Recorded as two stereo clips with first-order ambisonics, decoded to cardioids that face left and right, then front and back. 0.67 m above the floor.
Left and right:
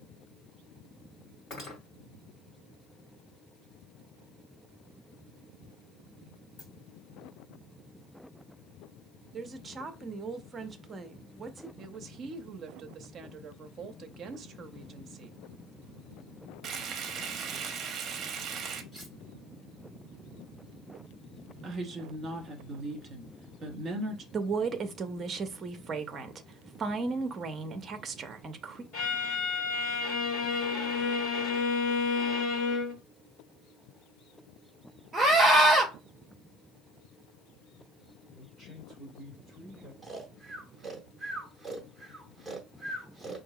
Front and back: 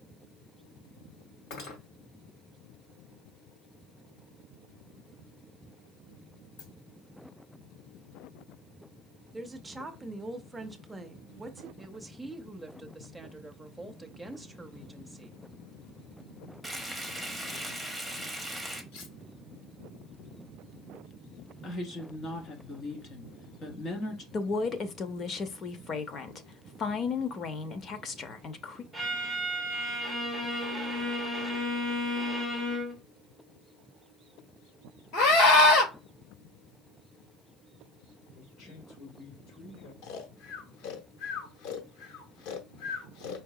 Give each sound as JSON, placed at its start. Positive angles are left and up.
{"t": 1.5, "sound": "cutlery clinking", "azimuth_deg": 30, "distance_m": 1.7}
{"t": 6.6, "sound": "a dropped coin", "azimuth_deg": 10, "distance_m": 4.0}
{"t": 9.3, "sound": "a woman speaking", "azimuth_deg": -120, "distance_m": 0.6}
{"t": 11.8, "sound": "a woman speaking", "azimuth_deg": -90, "distance_m": 0.6}
{"t": 16.6, "sound": "frying", "azimuth_deg": -85, "distance_m": 0.7}
{"t": 18.9, "sound": "cutlery clinking", "azimuth_deg": 5, "distance_m": 1.8}
{"t": 21.6, "sound": "a woman speaking", "azimuth_deg": -45, "distance_m": 1.3}
{"t": 24.3, "sound": "a woman speaking", "azimuth_deg": -40, "distance_m": 0.6}
{"t": 28.9, "sound": "a violin", "azimuth_deg": 80, "distance_m": 1.5}
{"t": 35.1, "sound": "a scream", "azimuth_deg": -25, "distance_m": 2.5}
{"t": 38.4, "sound": "a man speaking", "azimuth_deg": 5, "distance_m": 2.5}
{"t": 40.0, "sound": "snoring", "azimuth_deg": -5, "distance_m": 1.0}